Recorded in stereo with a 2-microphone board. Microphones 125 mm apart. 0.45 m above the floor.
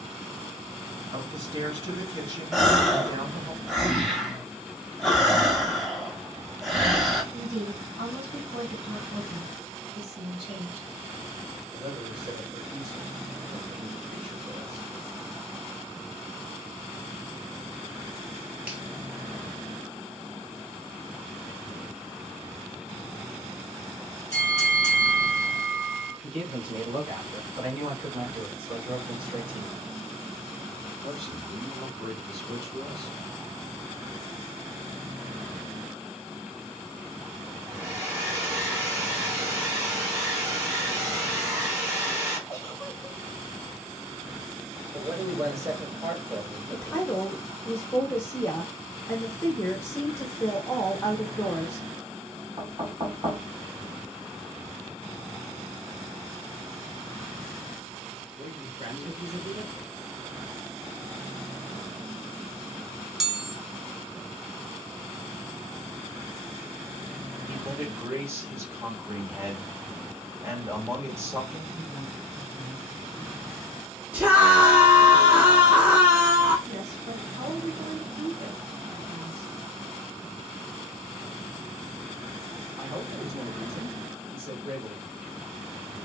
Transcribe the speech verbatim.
Up the stairs to the kitchen, and down the hall. Indeed, almost before the door opened, the scene changed. The weather was set up for feasting, but many of the creatures had rested. He gave them to me to look after, but I knew I could not do it, so I drove them straight to you. Larson, will you operate the switch for us? But what do we want a second part for? The title was Boadicea, and the figure seemed to fill all out of doors. Were you friends with Isabella? He wanted grace his conquering head, and among its sucking he wanted company. Yes, but how are we going to prove it? I asked. I hope there was no reason, he said gravely.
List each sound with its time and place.
1.1 s a man speaking: 35° right (ahead or behind), 2.5 m
2.5 s a gasp: centre (ahead or behind), 0.8 m
7.3 s a woman speaking: 55° right (ahead or behind), 3 m
11.7 s a man speaking: 40° right (ahead or behind), 2.0 m
18.7 s a finger snap: 10° right (ahead or behind), 1.0 m
24.3 s a bell: 35° right (ahead or behind), 2.5 m
26.2 s a man speaking: 45° right (ahead or behind), 2 m
31.0 s a man speaking: 35° right (ahead or behind), 2 m
37.7 s a hair dryer: 25° right (ahead or behind), 1.8 m
42.5 s a giggle: 20° left (ahead or behind), 0.9 m
44.9 s a man speaking: 25° right (ahead or behind), 1.4 m
46.7 s a woman speaking: 20° left (ahead or behind), 0.9 m
52.6 s knocking: 50° right (ahead or behind), 2 m
58.4 s a man speaking: 60° right (ahead or behind), 1.8 m
63.2 s a chime: centre (ahead or behind), 0.6 m
67.5 s a man speaking: 25° right (ahead or behind), 1.5 m
71.5 s a man speaking: 10° left (ahead or behind), 1.0 m
74.1 s a scream: 15° right (ahead or behind), 1.4 m
76.7 s a woman speaking: 60° right (ahead or behind), 2.5 m
82.8 s a man speaking: 50° right (ahead or behind), 2.5 m